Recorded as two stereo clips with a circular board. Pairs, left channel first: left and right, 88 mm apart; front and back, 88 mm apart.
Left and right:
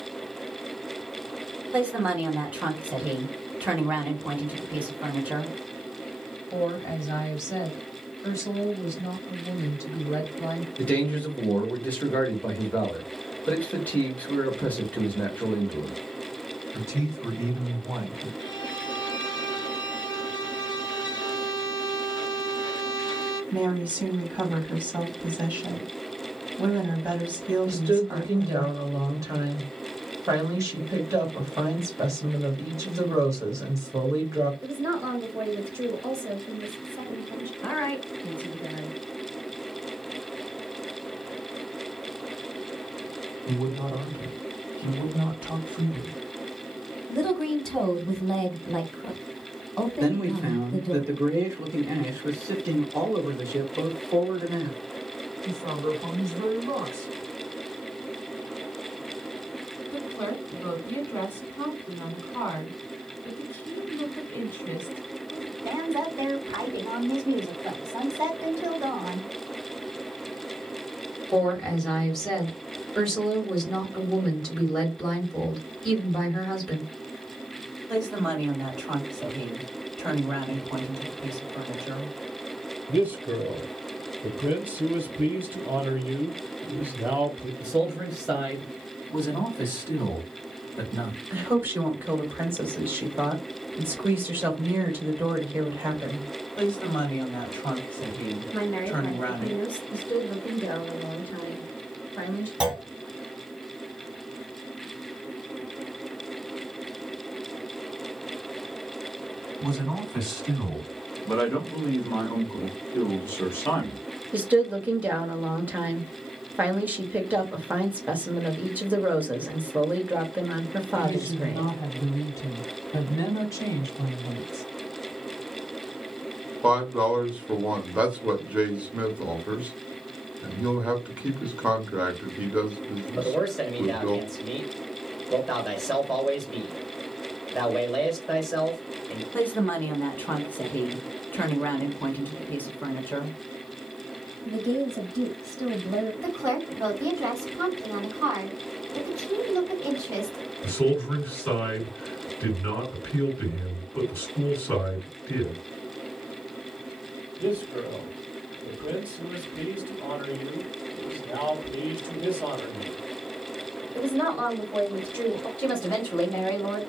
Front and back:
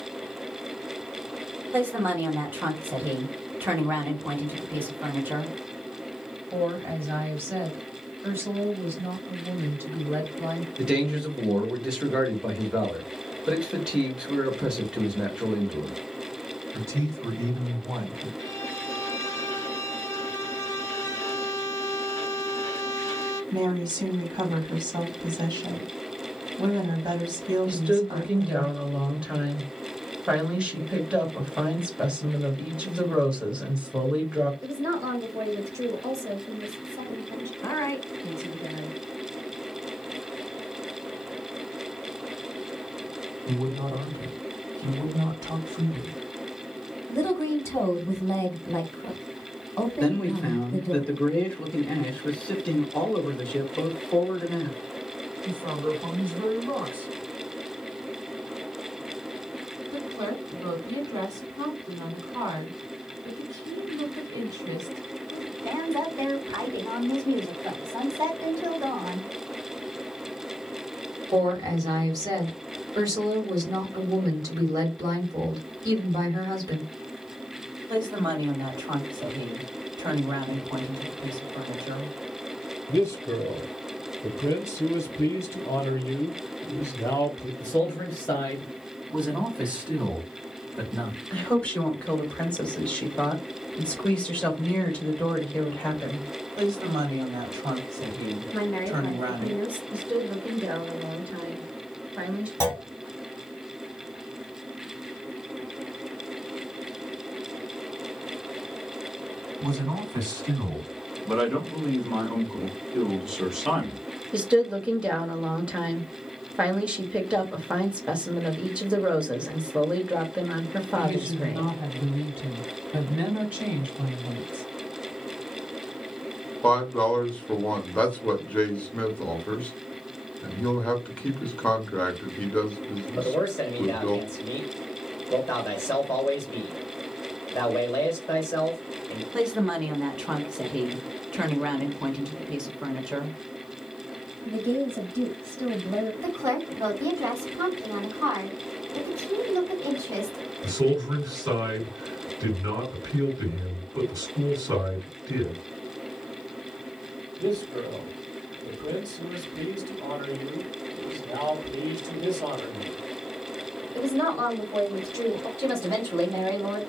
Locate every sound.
1.7 s a woman speaking: 140° right, 1.4 m
6.5 s a woman speaking: 130° left, 1.7 m
10.8 s a man speaking: 120° left, 1.0 m
16.7 s a man speaking: 140° right, 1.9 m
18.4 s a violin: 55° left, 0.8 m
23.5 s a woman speaking: 160° right, 1.8 m
27.7 s a woman speaking: 110° right, 1.4 m
34.6 s a woman speaking: 140° right, 1.5 m
37.6 s a woman speaking: 30° left, 1.0 m
43.5 s a man speaking: 160° right, 1.9 m
47.1 s a woman speaking: 5° left, 1.1 m
50.0 s a man speaking: 65° right, 1.0 m
55.5 s a man speaking: 120° right, 1.6 m
59.9 s a woman speaking: 155° left, 2 m
65.6 s a woman speaking: 145° right, 1.7 m
71.3 s a woman speaking: 175° left, 2 m
77.9 s a woman speaking: 175° left, 2 m
82.9 s a man speaking: 35° right, 1.2 m
87.6 s a man speaking: 30° right, 1.3 m
89.1 s a man speaking: 115° left, 1.1 m
91.3 s a woman speaking: 60° right, 1.4 m
96.6 s a woman speaking: 160° left, 2 m
98.5 s a woman speaking: 40° left, 1.2 m
99.9 s a woman speaking: 125° left, 1.0 m
102.6 s a clunk: 25° right, 1.2 m
109.6 s a man speaking: straight behind, 2 m
111.2 s a man speaking: 105° left, 0.9 m
114.3 s a woman speaking: 125° right, 0.8 m
121.0 s a woman speaking: 115° left, 1.6 m
126.6 s a man speaking: 45° right, 0.8 m
133.2 s a man speaking: straight ahead, 1.0 m
139.3 s a woman speaking: 115° left, 0.8 m
144.4 s a woman speaking: 130° right, 1.6 m
146.2 s a woman speaking: 135° right, 1.9 m
150.6 s a man speaking: 155° left, 2 m
157.4 s a man speaking: 155° right, 1.8 m
163.9 s a woman speaking: 145° right, 1.9 m
165.6 s a woman speaking: 150° left, 1.3 m